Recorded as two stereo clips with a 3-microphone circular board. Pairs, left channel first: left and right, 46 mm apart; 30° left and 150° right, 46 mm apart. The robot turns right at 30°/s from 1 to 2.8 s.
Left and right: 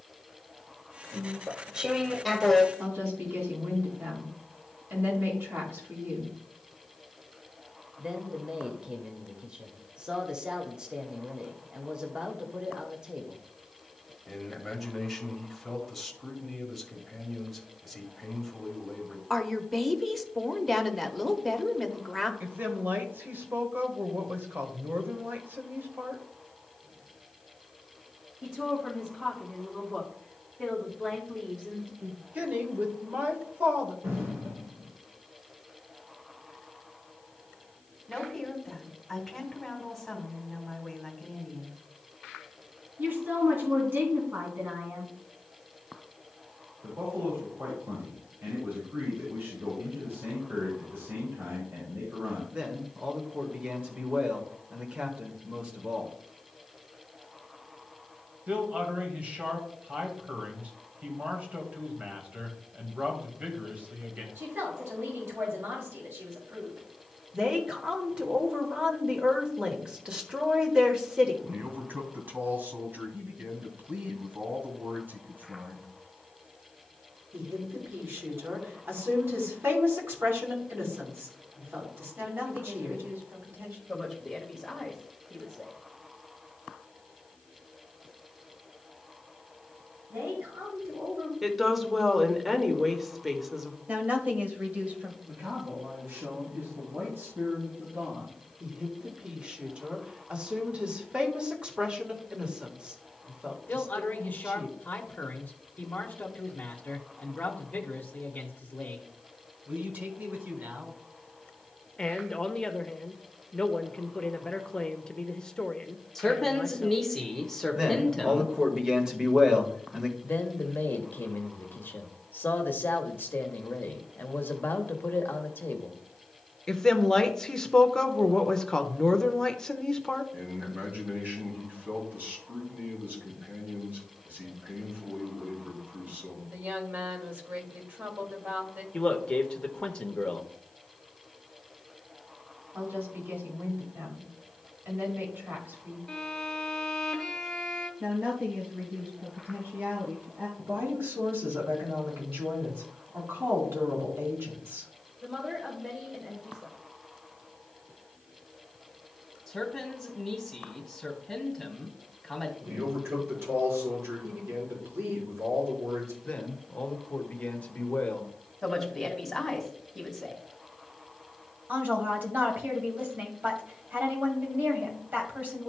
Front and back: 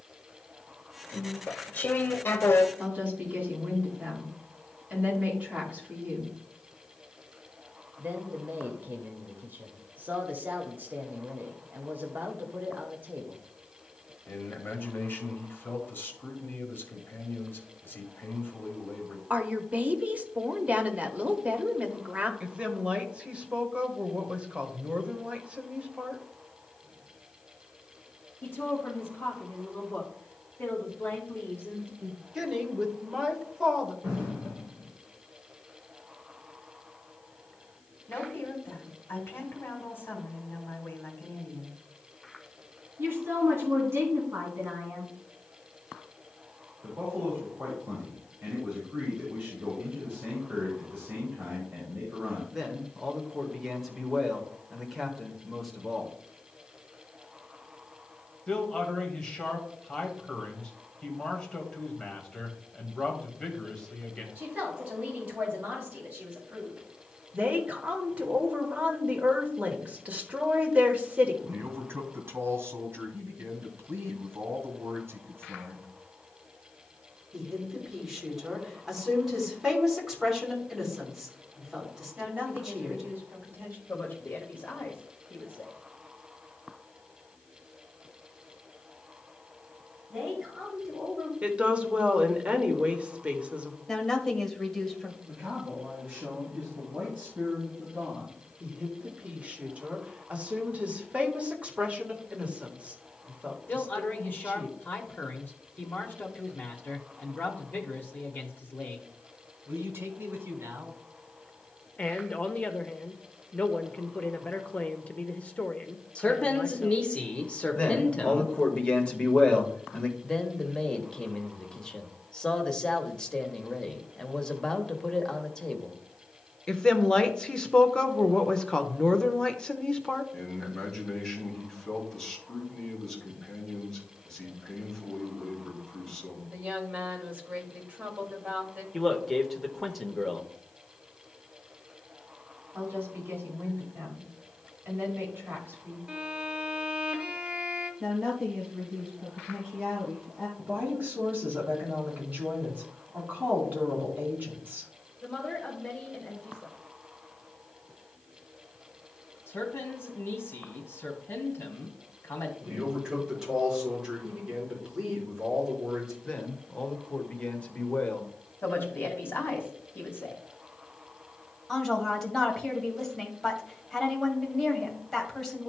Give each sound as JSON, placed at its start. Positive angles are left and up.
{"t": 1.1, "sound": "chewing", "azimuth_deg": -40, "distance_m": 0.5}
{"t": 2.8, "sound": "a woman speaking", "azimuth_deg": -95, "distance_m": 3.5}
{"t": 8.0, "sound": "a man speaking", "azimuth_deg": -150, "distance_m": 1.3}
{"t": 14.3, "sound": "a man speaking", "azimuth_deg": 0, "distance_m": 1.7}
{"t": 19.3, "sound": "a woman speaking", "azimuth_deg": 180, "distance_m": 1.0}
{"t": 22.4, "sound": "a woman speaking", "azimuth_deg": -95, "distance_m": 1.2}
{"t": 28.4, "sound": "a woman speaking", "azimuth_deg": -15, "distance_m": 2.0}
{"t": 32.0, "sound": "a woman speaking", "azimuth_deg": -80, "distance_m": 1.6}
{"t": 34.0, "sound": "an explosion", "azimuth_deg": -80, "distance_m": 4.0}
{"t": 38.1, "sound": "a woman speaking", "azimuth_deg": 0, "distance_m": 3.0}
{"t": 43.0, "sound": "a woman speaking", "azimuth_deg": -125, "distance_m": 3.0}
{"t": 46.8, "sound": "a man speaking", "azimuth_deg": -100, "distance_m": 4.5}
{"t": 52.5, "sound": "a man speaking", "azimuth_deg": -60, "distance_m": 1.5}
{"t": 58.5, "sound": "a man speaking", "azimuth_deg": -40, "distance_m": 2.0}
{"t": 64.3, "sound": "a woman speaking", "azimuth_deg": -90, "distance_m": 4.5}
{"t": 67.3, "sound": "a woman speaking", "azimuth_deg": -130, "distance_m": 1.2}
{"t": 71.4, "sound": "a man speaking", "azimuth_deg": -130, "distance_m": 2.5}
{"t": 77.3, "sound": "a woman speaking", "azimuth_deg": -70, "distance_m": 4.0}
{"t": 82.2, "sound": "a woman speaking", "azimuth_deg": -110, "distance_m": 3.5}
{"t": 83.9, "sound": "a woman speaking", "azimuth_deg": -5, "distance_m": 1.3}
{"t": 90.1, "sound": "a woman speaking", "azimuth_deg": -75, "distance_m": 4.5}
{"t": 91.4, "sound": "a woman speaking", "azimuth_deg": -170, "distance_m": 1.1}
{"t": 93.9, "sound": "a woman speaking", "azimuth_deg": -45, "distance_m": 1.6}
{"t": 95.2, "sound": "a man speaking", "azimuth_deg": -95, "distance_m": 2.5}
{"t": 98.6, "sound": "a woman speaking", "azimuth_deg": -130, "distance_m": 1.4}
{"t": 103.7, "sound": "a man speaking", "azimuth_deg": 50, "distance_m": 1.1}
{"t": 109.7, "sound": "a man speaking", "azimuth_deg": -125, "distance_m": 2.0}
{"t": 112.0, "sound": "a man speaking", "azimuth_deg": 35, "distance_m": 0.8}
{"t": 116.2, "sound": "a man speaking", "azimuth_deg": 20, "distance_m": 0.9}
{"t": 117.8, "sound": "a man speaking", "azimuth_deg": -25, "distance_m": 1.5}
{"t": 120.2, "sound": "a man speaking", "azimuth_deg": 100, "distance_m": 1.1}
{"t": 126.7, "sound": "a woman speaking", "azimuth_deg": 45, "distance_m": 0.8}
{"t": 130.3, "sound": "a man speaking", "azimuth_deg": -50, "distance_m": 3.0}
{"t": 136.5, "sound": "a woman speaking", "azimuth_deg": -105, "distance_m": 2.0}
{"t": 138.9, "sound": "a man speaking", "azimuth_deg": 125, "distance_m": 0.9}
{"t": 142.7, "sound": "a woman speaking", "azimuth_deg": -115, "distance_m": 4.0}
{"t": 146.1, "sound": "a violin", "azimuth_deg": 165, "distance_m": 1.1}
{"t": 148.0, "sound": "a woman speaking", "azimuth_deg": -65, "distance_m": 2.5}
{"t": 150.6, "sound": "a woman speaking", "azimuth_deg": -100, "distance_m": 4.0}
{"t": 155.2, "sound": "a woman speaking", "azimuth_deg": -30, "distance_m": 1.3}
{"t": 159.5, "sound": "a man speaking", "azimuth_deg": 5, "distance_m": 2.5}
{"t": 162.6, "sound": "a man speaking", "azimuth_deg": -75, "distance_m": 4.5}
{"t": 166.2, "sound": "a man speaking", "azimuth_deg": 65, "distance_m": 1.2}
{"t": 168.6, "sound": "a woman speaking", "azimuth_deg": -5, "distance_m": 2.5}
{"t": 171.7, "sound": "a woman speaking", "azimuth_deg": -50, "distance_m": 2.0}